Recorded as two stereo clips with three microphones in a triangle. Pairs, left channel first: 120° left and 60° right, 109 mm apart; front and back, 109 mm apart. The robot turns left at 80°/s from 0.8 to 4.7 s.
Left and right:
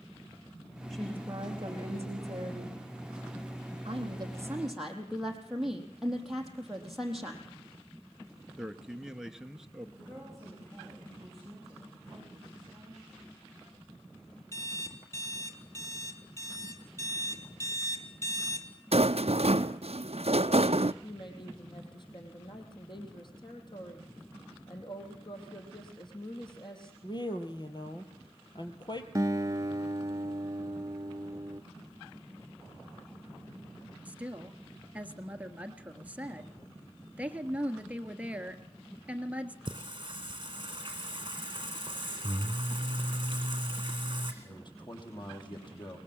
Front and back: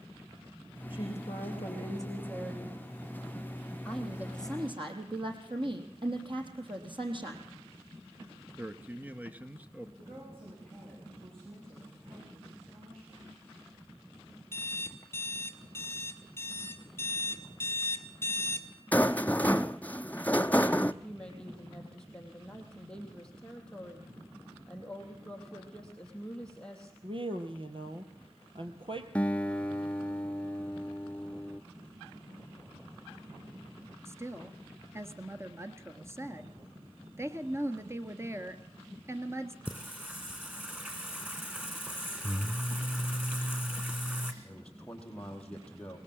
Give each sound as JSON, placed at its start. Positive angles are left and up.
{"t": 0.9, "sound": "a woman speaking", "azimuth_deg": 35, "distance_m": 7.0}
{"t": 3.9, "sound": "a woman speaking", "azimuth_deg": -80, "distance_m": 3.5}
{"t": 8.6, "sound": "a man speaking", "azimuth_deg": -135, "distance_m": 1.1}
{"t": 10.0, "sound": "a woman speaking", "azimuth_deg": -150, "distance_m": 9.0}
{"t": 14.5, "sound": "an alarm clock", "azimuth_deg": 65, "distance_m": 1.5}
{"t": 18.9, "sound": "a rattle", "azimuth_deg": -75, "distance_m": 0.6}
{"t": 21.0, "sound": "a woman speaking", "azimuth_deg": 80, "distance_m": 3.0}
{"t": 27.0, "sound": "a woman speaking", "azimuth_deg": 160, "distance_m": 2.5}
{"t": 29.1, "sound": "a guitar", "azimuth_deg": -65, "distance_m": 0.7}
{"t": 34.0, "sound": "a woman speaking", "azimuth_deg": -130, "distance_m": 1.6}
{"t": 39.6, "sound": "singing", "azimuth_deg": -105, "distance_m": 2.5}
{"t": 44.4, "sound": "a man speaking", "azimuth_deg": 80, "distance_m": 4.5}